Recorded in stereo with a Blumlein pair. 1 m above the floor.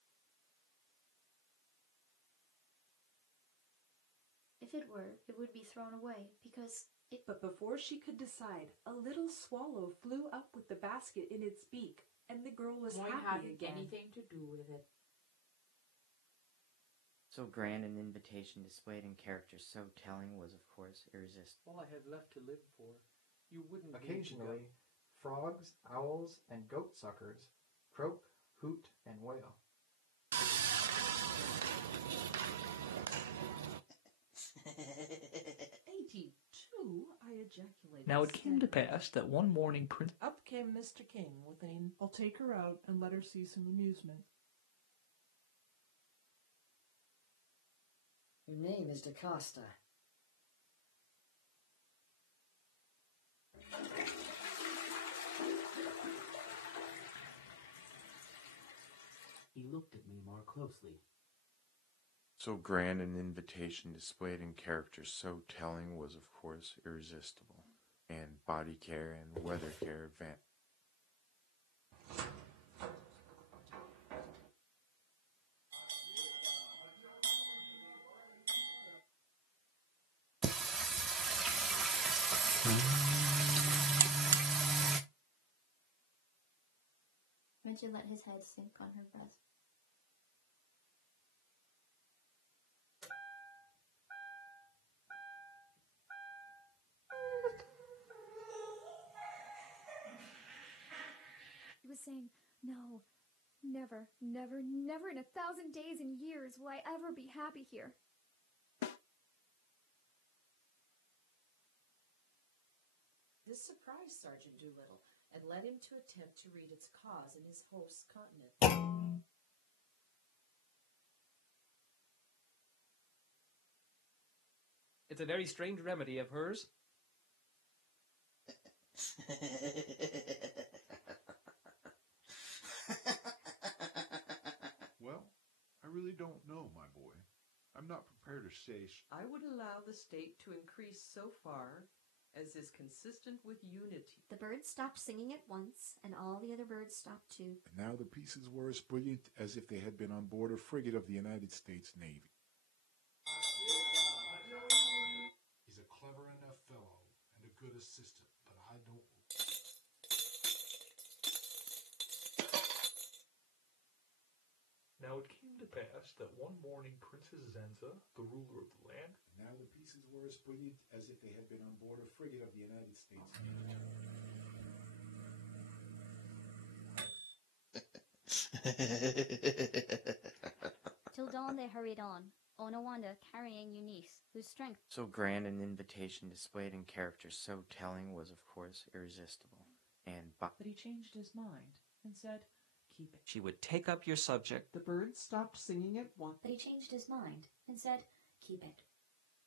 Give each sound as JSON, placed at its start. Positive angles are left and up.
{"t": 4.6, "sound": "a woman speaking", "azimuth_deg": -5, "distance_m": 3.0}
{"t": 7.3, "sound": "a woman speaking", "azimuth_deg": -35, "distance_m": 3.0}
{"t": 12.9, "sound": "a woman speaking", "azimuth_deg": 30, "distance_m": 3.0}
{"t": 17.3, "sound": "a man speaking", "azimuth_deg": -30, "distance_m": 0.8}
{"t": 21.7, "sound": "a man speaking", "azimuth_deg": -20, "distance_m": 3.0}
{"t": 23.9, "sound": "a man speaking", "azimuth_deg": 5, "distance_m": 3.0}
{"t": 30.3, "sound": "sawing", "azimuth_deg": -65, "distance_m": 0.5}
{"t": 33.9, "sound": "laughter", "azimuth_deg": 20, "distance_m": 1.9}
{"t": 35.9, "sound": "a woman speaking", "azimuth_deg": -40, "distance_m": 1.4}
{"t": 38.1, "sound": "a man speaking", "azimuth_deg": 50, "distance_m": 0.8}
{"t": 40.2, "sound": "a woman speaking", "azimuth_deg": -50, "distance_m": 1.5}
{"t": 42.0, "sound": "a woman speaking", "azimuth_deg": -65, "distance_m": 0.6}
{"t": 48.5, "sound": "a man speaking", "azimuth_deg": 55, "distance_m": 1.6}
{"t": 53.5, "sound": "a toilet flushing", "azimuth_deg": 60, "distance_m": 0.9}
{"t": 59.5, "sound": "a man speaking", "azimuth_deg": 35, "distance_m": 3.0}
{"t": 62.4, "sound": "a man speaking", "azimuth_deg": 15, "distance_m": 0.8}
{"t": 69.4, "sound": "a zipper", "azimuth_deg": 0, "distance_m": 1.5}
{"t": 71.9, "sound": "a cupboard door", "azimuth_deg": -40, "distance_m": 1.9}
{"t": 75.7, "sound": "a bell", "azimuth_deg": -65, "distance_m": 0.8}
{"t": 80.4, "sound": "singing", "azimuth_deg": -20, "distance_m": 1.3}
{"t": 84.0, "sound": "a buzzer", "azimuth_deg": -65, "distance_m": 0.5}
{"t": 87.6, "sound": "a woman speaking", "azimuth_deg": 65, "distance_m": 1.3}
{"t": 93.0, "sound": "a chime", "azimuth_deg": -10, "distance_m": 3.0}
{"t": 97.1, "sound": "laughter", "azimuth_deg": -20, "distance_m": 1.6}
{"t": 101.8, "sound": "a woman speaking", "azimuth_deg": 5, "distance_m": 0.9}
{"t": 108.8, "sound": "a snare drum", "azimuth_deg": 55, "distance_m": 0.6}
{"t": 113.5, "sound": "a woman speaking", "azimuth_deg": -65, "distance_m": 1.5}
{"t": 118.6, "sound": "a clunk", "azimuth_deg": 35, "distance_m": 1.1}
{"t": 125.1, "sound": "a man speaking", "azimuth_deg": 5, "distance_m": 1.3}
{"t": 128.5, "sound": "laughter", "azimuth_deg": 0, "distance_m": 1.9}
{"t": 135.0, "sound": "a man speaking", "azimuth_deg": -25, "distance_m": 1.5}
{"t": 139.1, "sound": "a woman speaking", "azimuth_deg": 45, "distance_m": 1.4}
{"t": 144.3, "sound": "a woman speaking", "azimuth_deg": -35, "distance_m": 1.4}
{"t": 147.7, "sound": "a man speaking", "azimuth_deg": -40, "distance_m": 0.7}
{"t": 153.3, "sound": "a bell", "azimuth_deg": 0, "distance_m": 1.5}
{"t": 155.7, "sound": "a man speaking", "azimuth_deg": -15, "distance_m": 4.0}
{"t": 159.3, "sound": "a clink", "azimuth_deg": -15, "distance_m": 1.1}
{"t": 162.4, "sound": "a dropped coin", "azimuth_deg": -40, "distance_m": 0.8}
{"t": 165.0, "sound": "a man speaking", "azimuth_deg": 20, "distance_m": 3.0}
{"t": 169.3, "sound": "a man speaking", "azimuth_deg": 55, "distance_m": 3.0}
{"t": 173.2, "sound": "a microwave", "azimuth_deg": -60, "distance_m": 1.5}
{"t": 177.8, "sound": "laughter", "azimuth_deg": 20, "distance_m": 0.6}
{"t": 181.1, "sound": "a woman speaking", "azimuth_deg": 30, "distance_m": 0.7}
{"t": 184.9, "sound": "a man speaking", "azimuth_deg": 0, "distance_m": 0.7}
{"t": 190.6, "sound": "a woman speaking", "azimuth_deg": 10, "distance_m": 1.6}
{"t": 193.3, "sound": "a man speaking", "azimuth_deg": -50, "distance_m": 0.6}
{"t": 194.7, "sound": "a woman speaking", "azimuth_deg": 40, "distance_m": 1.0}
{"t": 196.4, "sound": "a woman speaking", "azimuth_deg": -65, "distance_m": 1.9}